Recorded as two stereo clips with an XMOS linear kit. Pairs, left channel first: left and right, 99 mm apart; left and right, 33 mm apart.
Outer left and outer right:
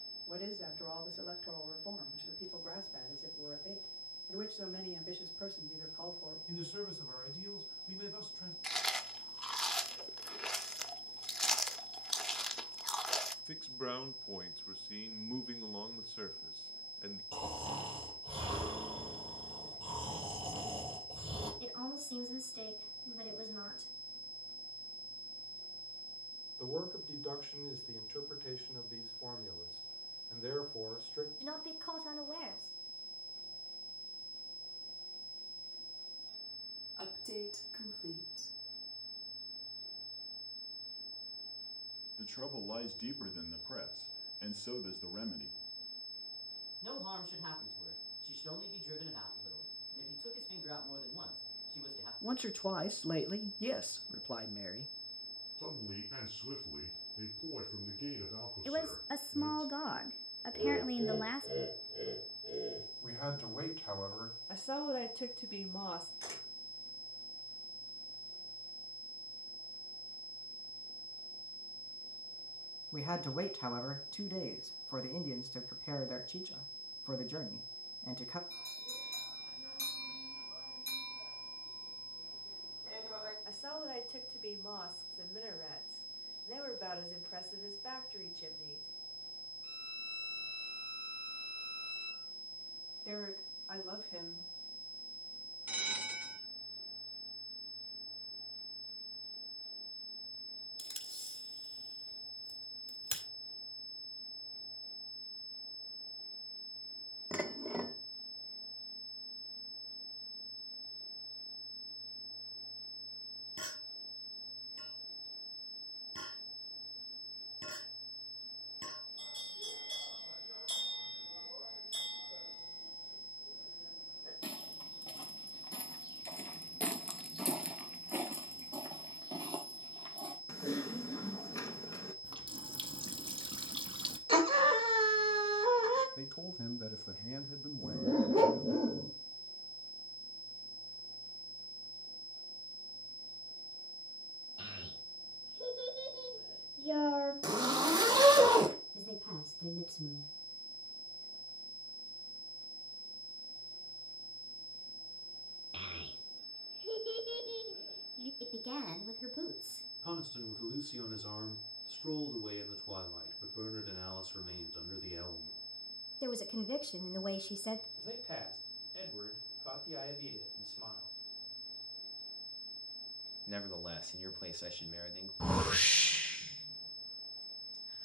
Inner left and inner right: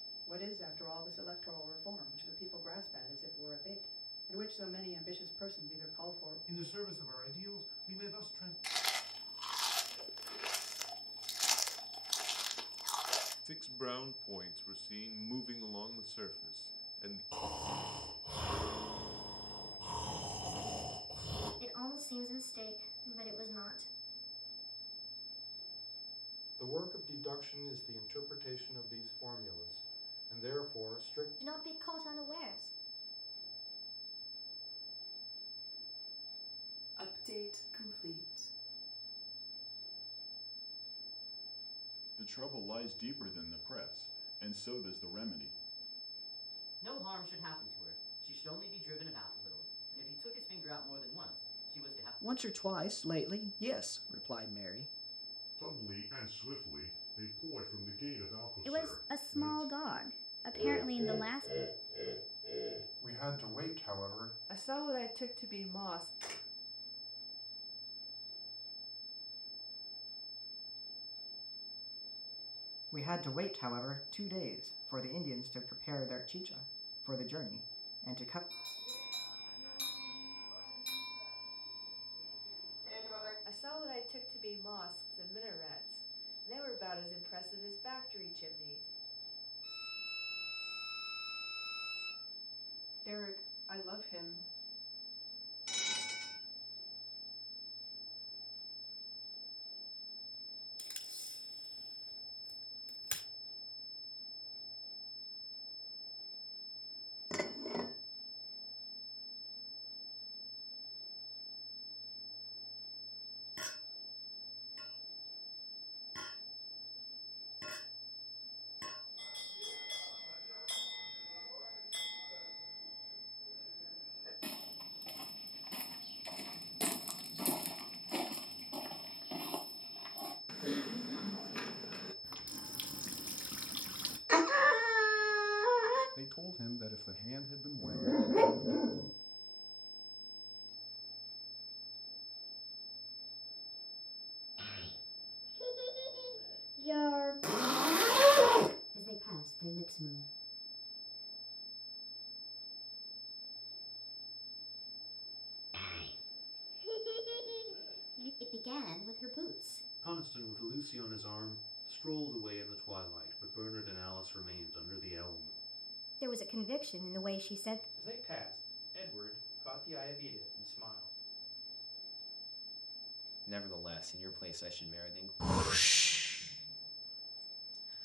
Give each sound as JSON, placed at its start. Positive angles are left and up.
{"t": 0.3, "sound": "a man speaking", "side_deg": -40, "distance_m": 3.5}
{"t": 6.5, "sound": "a man speaking", "side_deg": -55, "distance_m": 6.0}
{"t": 8.6, "sound": "chewing", "side_deg": 5, "distance_m": 0.5}
{"t": 13.4, "sound": "a man speaking", "side_deg": 15, "distance_m": 0.7}
{"t": 17.3, "sound": "snoring", "side_deg": -75, "distance_m": 4.5}
{"t": 21.6, "sound": "a woman speaking", "side_deg": -75, "distance_m": 4.5}
{"t": 26.6, "sound": "a man speaking", "side_deg": -15, "distance_m": 2.5}
{"t": 31.4, "sound": "a woman speaking", "side_deg": 20, "distance_m": 2.0}
{"t": 37.0, "sound": "a woman speaking", "side_deg": -40, "distance_m": 2.5}
{"t": 42.2, "sound": "a man speaking", "side_deg": 25, "distance_m": 1.4}
{"t": 46.8, "sound": "a man speaking", "side_deg": -60, "distance_m": 6.0}
{"t": 52.2, "sound": "a man speaking", "side_deg": 20, "distance_m": 0.6}
{"t": 55.6, "sound": "a man speaking", "side_deg": -75, "distance_m": 3.0}
{"t": 58.6, "sound": "a woman speaking", "side_deg": 20, "distance_m": 0.8}
{"t": 60.5, "sound": "laughter", "side_deg": -55, "distance_m": 4.5}
{"t": 63.0, "sound": "a man speaking", "side_deg": 45, "distance_m": 3.0}
{"t": 64.5, "sound": "a woman speaking", "side_deg": 65, "distance_m": 1.5}
{"t": 66.2, "sound": "a camera shutter", "side_deg": -40, "distance_m": 4.0}
{"t": 72.9, "sound": "a man speaking", "side_deg": 40, "distance_m": 1.5}
{"t": 78.5, "sound": "a bell", "side_deg": -30, "distance_m": 2.0}
{"t": 83.5, "sound": "a woman speaking", "side_deg": 25, "distance_m": 2.5}
{"t": 89.6, "sound": "a violin", "side_deg": 60, "distance_m": 2.5}
{"t": 93.0, "sound": "a woman speaking", "side_deg": -35, "distance_m": 3.0}
{"t": 95.7, "sound": "a bell", "side_deg": -15, "distance_m": 1.1}
{"t": 100.8, "sound": "tape being pulled", "side_deg": 80, "distance_m": 1.8}
{"t": 107.3, "sound": "dishes clattering", "side_deg": -15, "distance_m": 0.9}
{"t": 113.6, "sound": "a clink", "side_deg": -85, "distance_m": 4.0}
{"t": 119.2, "sound": "a bell", "side_deg": -65, "distance_m": 4.5}
{"t": 124.4, "sound": "footsteps", "side_deg": 60, "distance_m": 1.8}
{"t": 130.5, "sound": "typing on a keyboard", "side_deg": 35, "distance_m": 0.6}
{"t": 132.2, "sound": "a running tap", "side_deg": -60, "distance_m": 0.6}
{"t": 134.3, "sound": "a scream", "side_deg": -80, "distance_m": 1.6}
{"t": 136.2, "sound": "a man speaking", "side_deg": 30, "distance_m": 0.9}
{"t": 137.8, "sound": "a dog barking", "side_deg": -75, "distance_m": 7.0}
{"t": 144.6, "sound": "a child speaking", "side_deg": -45, "distance_m": 3.5}
{"t": 147.4, "sound": "a zipper", "side_deg": -50, "distance_m": 1.1}
{"t": 148.9, "sound": "a woman speaking", "side_deg": -75, "distance_m": 5.5}
{"t": 155.7, "sound": "a child speaking", "side_deg": -85, "distance_m": 0.9}
{"t": 158.4, "sound": "a woman speaking", "side_deg": -15, "distance_m": 2.0}
{"t": 160.0, "sound": "a man speaking", "side_deg": -65, "distance_m": 6.5}
{"t": 166.2, "sound": "a woman speaking", "side_deg": 45, "distance_m": 0.9}
{"t": 168.0, "sound": "a man speaking", "side_deg": -45, "distance_m": 3.5}
{"t": 173.5, "sound": "a man speaking", "side_deg": -10, "distance_m": 0.9}
{"t": 175.4, "sound": "a whoosh", "side_deg": 15, "distance_m": 0.9}